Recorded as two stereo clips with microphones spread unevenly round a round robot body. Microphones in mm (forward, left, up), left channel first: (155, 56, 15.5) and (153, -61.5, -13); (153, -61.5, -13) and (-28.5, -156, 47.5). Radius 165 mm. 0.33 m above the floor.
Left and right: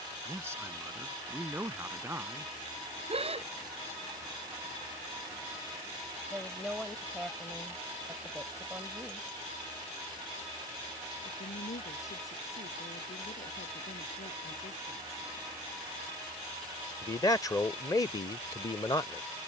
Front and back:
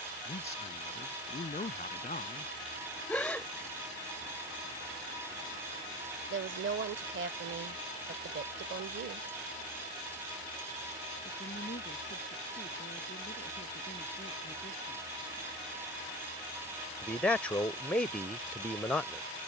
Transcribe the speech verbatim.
Yes, my mother, we know how to die. There was no one to care for me, but the Victor and you. If the maneuver should succeed, there will be little hope of any great resistance. To be natural may be to be monotonous.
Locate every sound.
0.2 s a man speaking: 25° right
3.1 s a gasp: 55° right
6.3 s a woman speaking: 165° right
11.2 s a woman speaking: 90° left
17.0 s a man speaking: 45° left